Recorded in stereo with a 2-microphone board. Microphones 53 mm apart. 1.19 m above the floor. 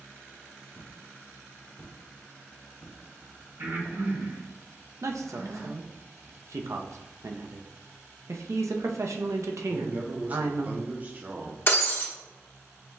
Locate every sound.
0.8 s footsteps: 10° left (ahead or behind), 1.2 m; by 4.0 s 55° left (ahead or behind), 2 m
3.6 s breathing: 75° right (ahead or behind), 1.9 m
5.0 s a man speaking: 70° right (ahead or behind), 0.5 m
9.7 s a man speaking: 30° right (ahead or behind), 0.7 m
11.7 s breaking glass: 45° left (ahead or behind), 1.0 m